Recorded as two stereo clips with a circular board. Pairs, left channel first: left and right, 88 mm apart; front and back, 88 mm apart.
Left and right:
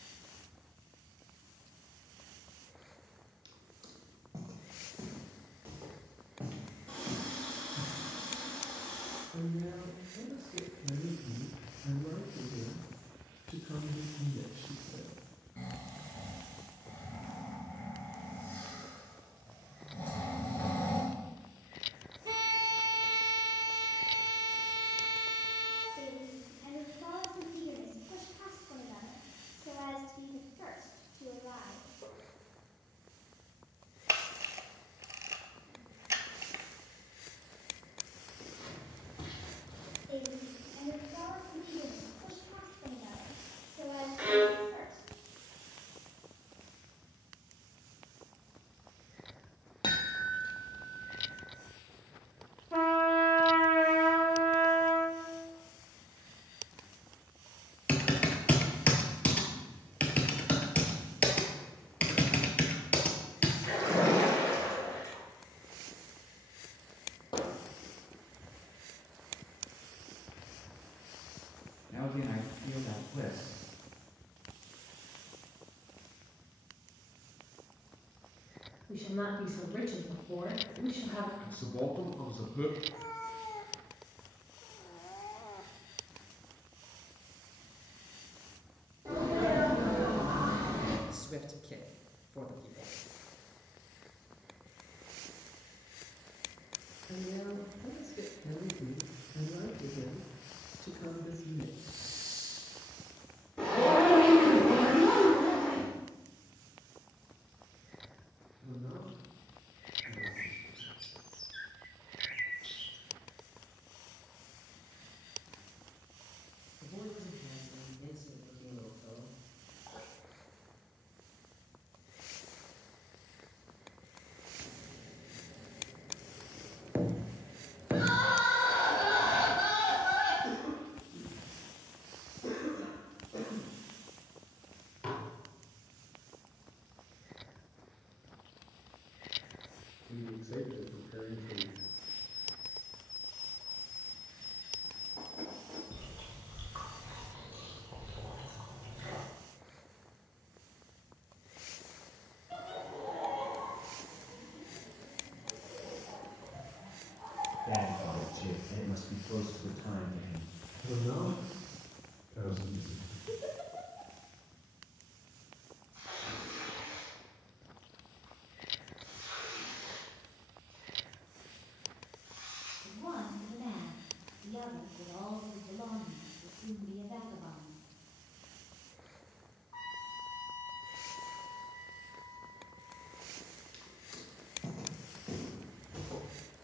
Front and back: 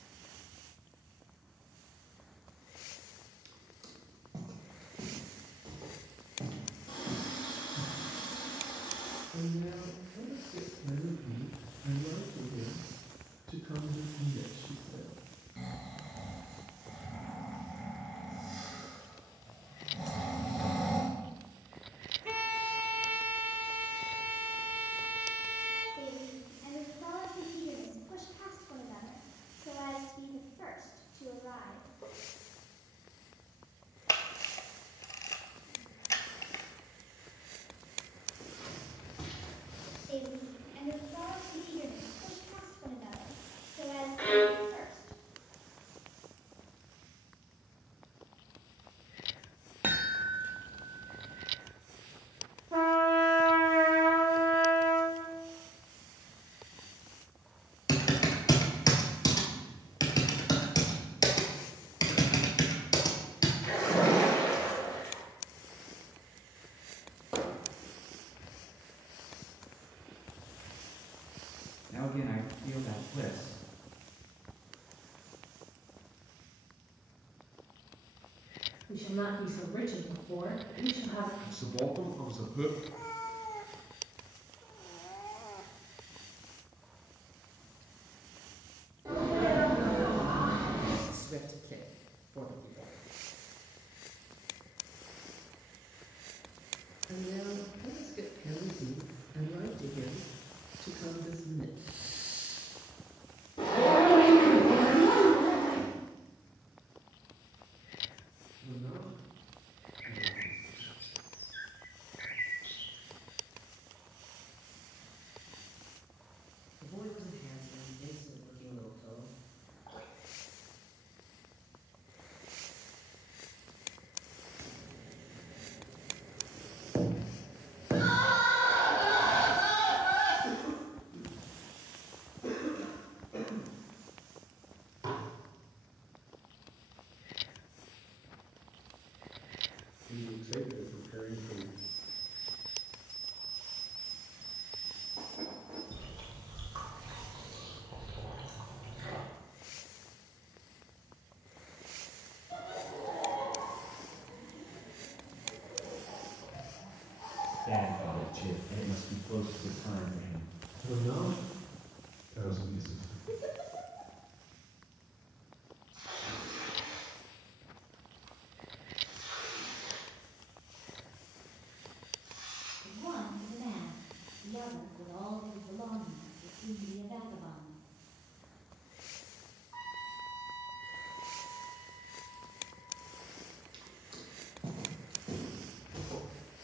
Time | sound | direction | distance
3.5 | footsteps | 125° right | 1.6 m
6.9 | a running tap | 15° left | 2 m
9.3 | a woman speaking | 175° left | 2.5 m
15.6 | snoring | 85° left | 1.5 m
22.2 | a violin | 115° right | 0.8 m
26.0 | a woman speaking | 45° left | 2 m
32.0 | tapping | 70° left | 3 m
34.1 | a camera shutter | 45° right | 0.5 m
38.4 | scissors | 85° left | 2.5 m
40.1 | a woman speaking | 100° right | 2.0 m
44.2 | a violin | 45° right | 0.6 m
49.8 | a chime | 115° left | 0.8 m
52.7 | a trumpet | 165° left | 1.6 m
57.9 | typing on a keyboard | 25° left | 1.0 m
63.6 | a splash | 45° left | 2.5 m
67.3 | hammering | 95° left | 2 m
71.9 | a man speaking | 50° left | 2.5 m
78.9 | a woman speaking | 5° left | 2.5 m
81.4 | a man speaking | 105° left | 1.1 m
82.8 | a cat meowing | 45° left | 0.6 m
89.0 | a sneeze | 140° right | 3 m
91.1 | a man speaking | 170° right | 1.2 m
97.1 | a woman speaking | 95° left | 1.8 m
101.8 | a hiss | 110° right | 1.1 m
103.6 | a zipper | 10° left | 2.5 m
108.6 | a man speaking | 125° right | 2 m
110.0 | a bird | 20° left | 0.6 m
116.8 | a man speaking | 65° left | 2.5 m
119.9 | dripping | 20° left | 3 m
124.6 | tapping | 145° right | 0.6 m
127.9 | crying | 60° left | 3.5 m
130.4 | a cough | 55° left | 3 m
135.0 | dishes clattering | 165° left | 1.6 m
140.1 | a man speaking | 75° left | 1.9 m
141.8 | an alarm clock | straight behind | 3.5 m
145.9 | chewing | 155° right | 2 m
152.5 | laughter | 10° right | 2.5 m
157.7 | a man speaking | 60° left | 2.5 m
160.8 | a man speaking | 150° left | 3 m
163.3 | a giggle | 5° left | 2.5 m
165.9 | tearing paper | 155° right | 2 m
172.8 | a woman speaking | 165° right | 3.5 m
179.7 | a trumpet | 55° left | 3.5 m
183.7 | footsteps | 165° left | 2 m